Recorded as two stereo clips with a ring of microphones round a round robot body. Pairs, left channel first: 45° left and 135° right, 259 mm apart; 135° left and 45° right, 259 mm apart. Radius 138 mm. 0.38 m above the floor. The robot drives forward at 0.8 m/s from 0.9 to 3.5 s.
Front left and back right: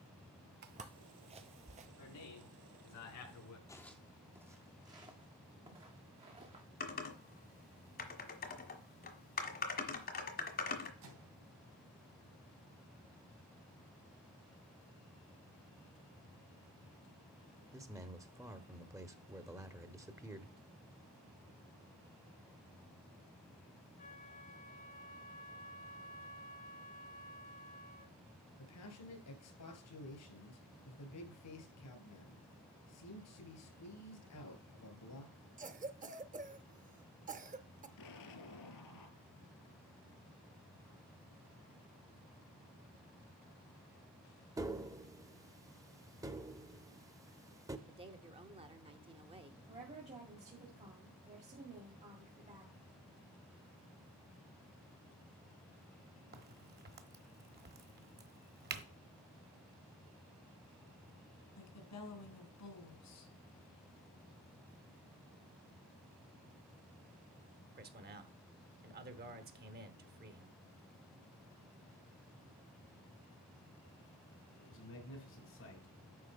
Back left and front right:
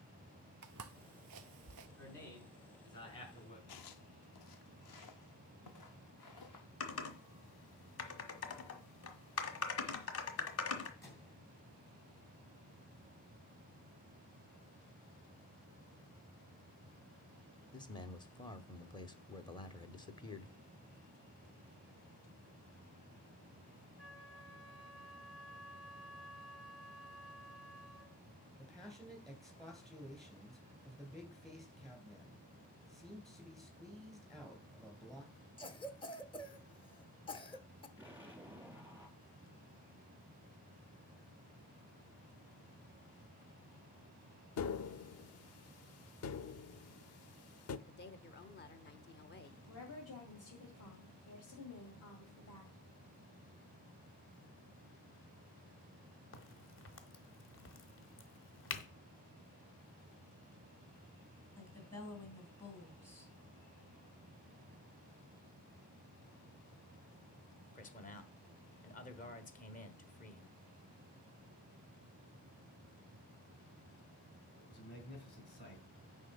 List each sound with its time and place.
0.6 s footsteps: 90° right, 0.5 m; by 1.9 s 75° right, 0.6 m
2.0 s a man speaking: 55° left, 4.5 m; by 3.6 s 65° left, 4 m
3.7 s footsteps: 120° left, 0.7 m; by 6.7 s 155° left, 3 m
6.8 s typing on a keyboard: 100° left, 1.5 m
11.0 s a microwave: 145° right, 3 m
17.7 s a man speaking: 170° left, 1.0 m
24.0 s a flute: 45° left, 1.4 m
28.6 s a man speaking: 45° left, 3 m
35.6 s a cough: 170° right, 1.0 m
38.0 s an explosion: 40° left, 1.7 m
44.6 s tapping: 150° left, 0.6 m
47.9 s a woman speaking: 165° left, 1.1 m
49.7 s a woman speaking: 160° left, 2.5 m
56.3 s a crack: 175° left, 1.2 m
61.6 s a woman speaking: 55° left, 3 m
67.8 s a man speaking: 175° right, 1.3 m
74.6 s a man speaking: 85° left, 3.5 m